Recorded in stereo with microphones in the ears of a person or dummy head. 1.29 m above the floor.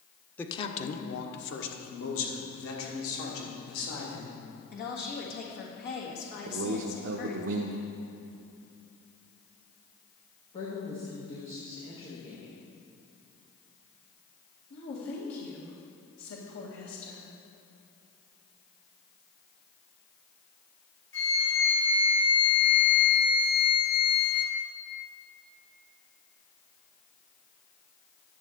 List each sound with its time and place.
0.4 s a man speaking: 10° left (ahead or behind), 0.6 m; by 4.3 s 80° left, 3 m
4.7 s a woman speaking: 60° left (ahead or behind), 1.6 m
6.5 s a man speaking: 75° right (ahead or behind), 0.7 m
10.5 s a woman speaking: 30° left (ahead or behind), 1.6 m
14.7 s a woman speaking: 75° left (ahead or behind), 1.7 m
21.1 s a flute: 70° left (ahead or behind), 2 m